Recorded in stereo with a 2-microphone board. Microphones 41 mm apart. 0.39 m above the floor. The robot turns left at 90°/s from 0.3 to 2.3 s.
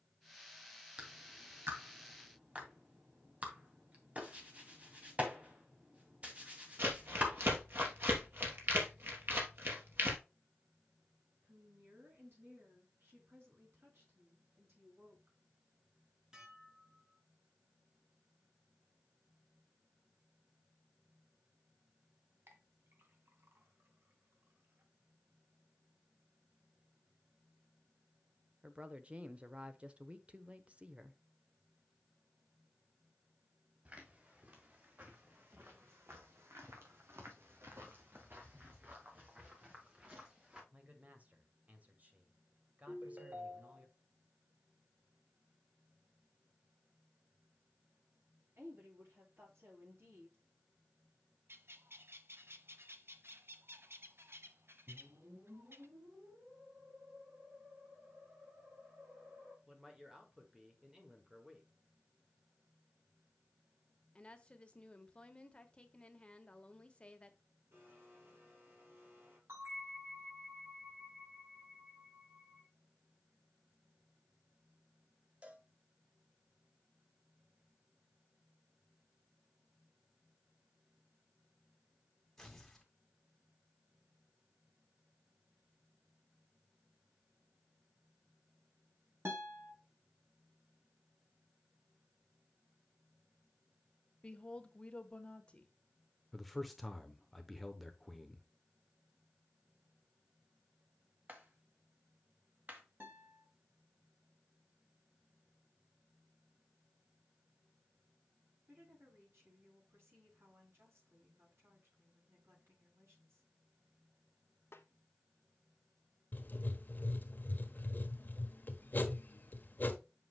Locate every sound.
1.0 s a clap: 20° right (ahead or behind), 2.5 m; by 7.6 s 35° right (ahead or behind), 2.5 m
6.8 s crumpling: 60° right (ahead or behind), 3 m
11.4 s a woman speaking: 65° right (ahead or behind), 5.5 m
16.3 s dishes clattering: 15° right (ahead or behind), 2.5 m
22.5 s a clink: 70° right (ahead or behind), 2 m
28.6 s a man speaking: 30° right (ahead or behind), 0.9 m
33.9 s footsteps: 35° right (ahead or behind), 3.5 m; by 40.6 s 30° right (ahead or behind), 4.5 m
40.7 s a man speaking: 40° right (ahead or behind), 2 m
42.9 s a ringtone: 45° right (ahead or behind), 1.0 m
48.6 s a woman speaking: 85° right, 6 m
51.5 s a bird: 70° right (ahead or behind), 1.0 m
54.9 s a whoosh: 70° right (ahead or behind), 3.5 m
59.7 s a man speaking: 20° right (ahead or behind), 1.4 m
64.2 s a woman speaking: 25° left (ahead or behind), 1.3 m
67.7 s a blender: 70° right (ahead or behind), 4.5 m
69.5 s a bell: 80° right, 6 m
75.4 s a cowbell: 30° right (ahead or behind), 1.4 m
82.4 s tearing paper: 5° left (ahead or behind), 2.5 m
89.2 s a guitar: 70° right (ahead or behind), 2.5 m
94.2 s a woman speaking: 25° left (ahead or behind), 1.1 m
96.3 s a man speaking: centre (ahead or behind), 0.9 m
101.3 s a clap: 45° right (ahead or behind), 2 m
103.0 s a guitar: 55° right (ahead or behind), 3.5 m
108.7 s a woman speaking: 80° right, 6.5 m
114.7 s a snare drum: 70° left (ahead or behind), 0.9 m
116.3 s writing: 45° left (ahead or behind), 1.1 m